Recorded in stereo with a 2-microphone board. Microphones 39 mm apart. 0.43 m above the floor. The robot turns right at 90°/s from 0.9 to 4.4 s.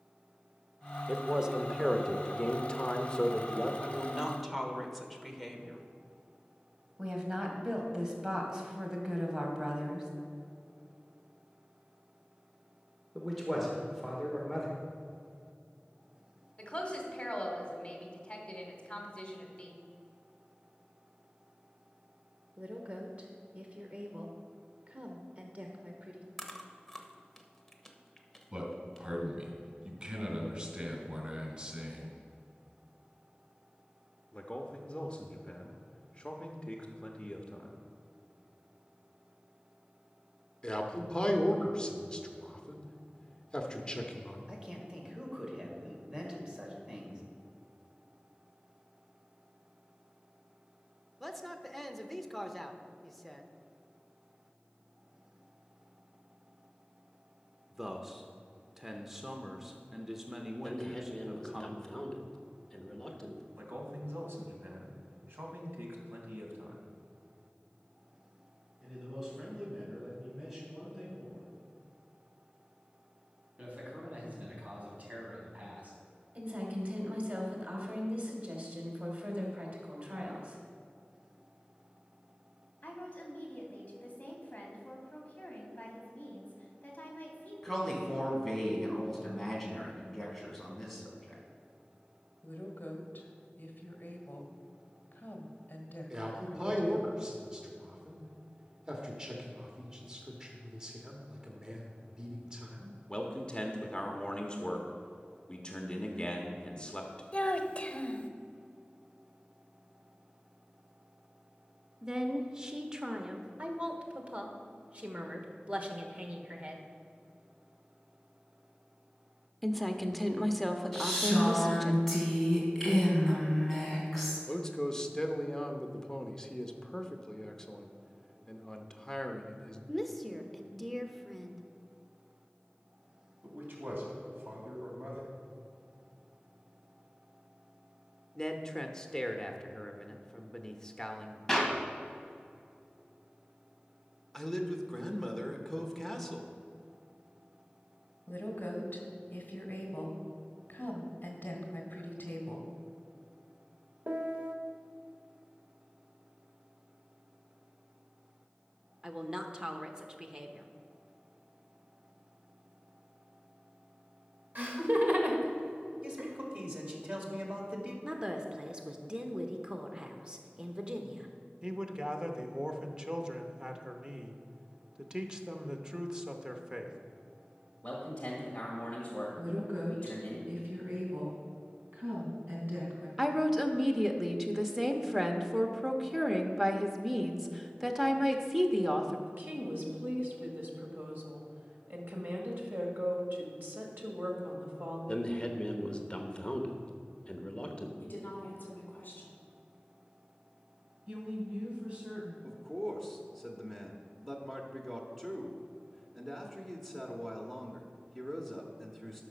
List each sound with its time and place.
1.1 s a man speaking: 65° right, 0.8 m; by 3.7 s 175° left, 0.8 m
3.8 s a woman speaking: 55° right, 1.3 m; by 5.8 s straight ahead, 1.3 m
7.0 s a woman speaking: 20° right (ahead or behind), 2 m
13.2 s a man speaking: centre (ahead or behind), 1.3 m
16.6 s a woman speaking: 30° left (ahead or behind), 1.6 m
22.6 s a woman speaking: 35° right (ahead or behind), 1.0 m
26.4 s chewing: 10° left (ahead or behind), 1.0 m
28.5 s a man speaking: 30° right (ahead or behind), 2.5 m
34.3 s a man speaking: 30° left (ahead or behind), 0.8 m
40.6 s a man speaking: 25° left (ahead or behind), 1.1 m
44.5 s a man speaking: 20° right (ahead or behind), 2 m
51.2 s a man speaking: 5° left (ahead or behind), 0.8 m
57.7 s a man speaking: 10° right (ahead or behind), 0.8 m
60.6 s a man speaking: 10° left (ahead or behind), 1.4 m
63.5 s a man speaking: 70° right (ahead or behind), 2.5 m
68.8 s a man speaking: 5° right (ahead or behind), 3 m
73.6 s a man speaking: 40° right (ahead or behind), 3.5 m
76.3 s a woman speaking: 45° right (ahead or behind), 2.5 m
82.8 s a woman speaking: 40° left (ahead or behind), 3 m
87.6 s a man speaking: 5° left (ahead or behind), 3 m
92.4 s a woman speaking: 60° left (ahead or behind), 1.6 m
96.1 s a man speaking: 20° right (ahead or behind), 1.2 m
103.1 s a man speaking: 30° left (ahead or behind), 1.0 m
107.3 s a child speaking: 35° left (ahead or behind), 0.9 m
112.0 s a woman speaking: 20° right (ahead or behind), 0.9 m
113.6 s a woman speaking: 35° right (ahead or behind), 1.3 m
119.6 s a woman speaking: 5° left (ahead or behind), 0.8 m
120.9 s a woman speaking: 5° left (ahead or behind), 4 m
124.5 s a man speaking: 20° left (ahead or behind), 0.8 m
129.9 s a woman speaking: centre (ahead or behind), 0.9 m
133.4 s a man speaking: 60° right (ahead or behind), 3 m
138.3 s a man speaking: 20° left (ahead or behind), 0.9 m
141.5 s a clap: 5° left (ahead or behind), 1.8 m
144.3 s a man speaking: 5° left (ahead or behind), 1.1 m
148.3 s a woman speaking: 55° left (ahead or behind), 2 m
154.1 s a piano: 45° right (ahead or behind), 0.8 m
159.0 s a woman speaking: 20° right (ahead or behind), 0.9 m
164.6 s laughter: 50° right (ahead or behind), 1.8 m
166.0 s a man speaking: 40° right (ahead or behind), 1.9 m
168.0 s a woman speaking: 25° right (ahead or behind), 0.8 m
171.6 s a man speaking: 20° right (ahead or behind), 0.8 m
177.8 s a man speaking: 35° left (ahead or behind), 1.6 m
179.4 s a woman speaking: 65° right (ahead or behind), 4 m
183.2 s a woman speaking: 10° right (ahead or behind), 0.8 m
189.3 s a woman speaking: 55° right (ahead or behind), 1.9 m
195.1 s a man speaking: 30° left (ahead or behind), 1.0 m
198.0 s a woman speaking: 50° left (ahead or behind), 3.5 m
201.1 s a woman speaking: 30° right (ahead or behind), 3 m
202.4 s a man speaking: 10° right (ahead or behind), 1.0 m